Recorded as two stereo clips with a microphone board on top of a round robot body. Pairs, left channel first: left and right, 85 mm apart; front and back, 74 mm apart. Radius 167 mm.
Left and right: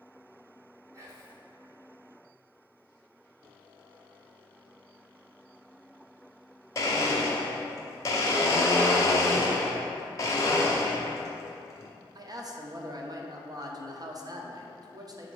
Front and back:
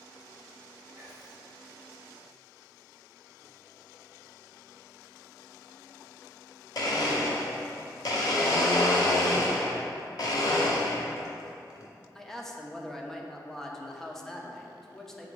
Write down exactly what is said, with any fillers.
I asked them whether I might not lodge in the house that night, to which they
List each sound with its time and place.
0.9 s whispering: 125° right, 1.9 m
6.8 s a blender: 35° left, 0.8 m
12.2 s a man speaking: 85° right, 1.0 m